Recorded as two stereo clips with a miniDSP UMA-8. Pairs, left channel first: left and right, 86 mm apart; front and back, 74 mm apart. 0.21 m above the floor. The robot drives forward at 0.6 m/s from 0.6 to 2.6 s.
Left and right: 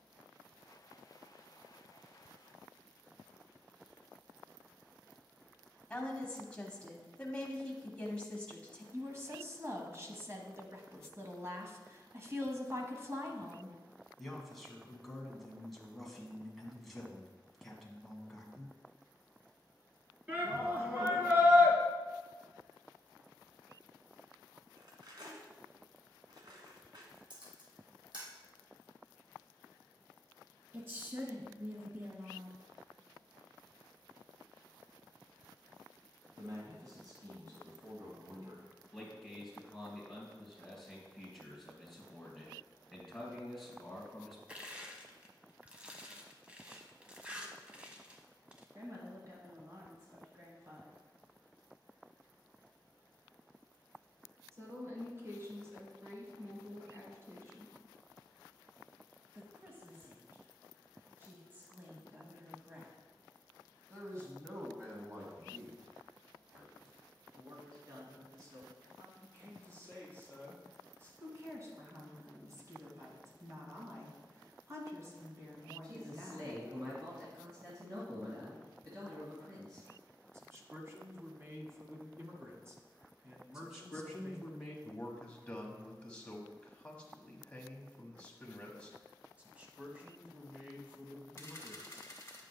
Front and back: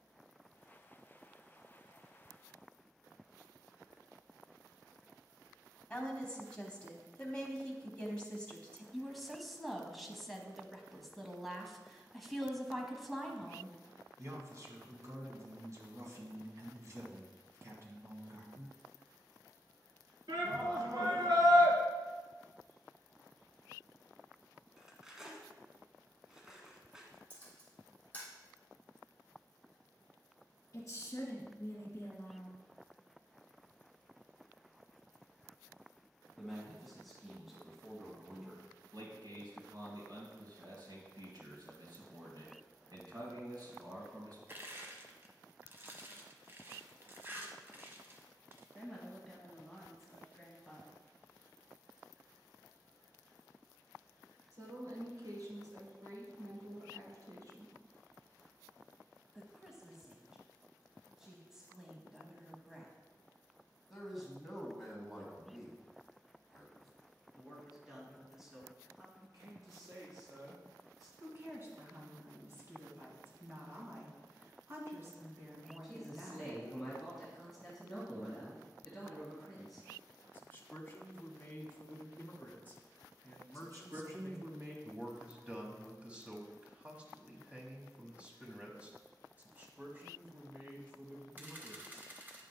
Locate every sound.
5.9 s a woman speaking: 45° left, 1.0 m
8.9 s a woman speaking: 90° right, 1.1 m
14.2 s a man speaking: 175° left, 1.8 m
20.3 s a shout: 160° right, 2.5 m
24.8 s cutlery clinking: 100° right, 1.4 m
27.3 s a camera shutter: 65° right, 3.5 m
30.7 s a woman speaking: 35° right, 2.5 m
36.4 s a man speaking: 90° right, 1.9 m
38.9 s a man speaking: 175° left, 3 m
44.5 s crushing: 155° right, 1.0 m
48.8 s a woman speaking: 85° right, 1.2 m
54.5 s a woman speaking: 145° right, 3 m
59.3 s a woman speaking: 105° right, 1.1 m
63.9 s a man speaking: 90° right, 1.6 m
67.3 s a man speaking: 100° right, 2.5 m
69.2 s a man speaking: 145° right, 4 m
71.2 s a woman speaking: 135° right, 2.5 m
75.8 s a man speaking: 90° right, 2 m
80.3 s a man speaking: 50° right, 1.4 m
83.5 s a man speaking: 170° right, 2.5 m
84.8 s a man speaking: 140° left, 1.2 m
89.4 s a man speaking: 145° right, 1.2 m
91.4 s a camera shutter: 130° left, 1.6 m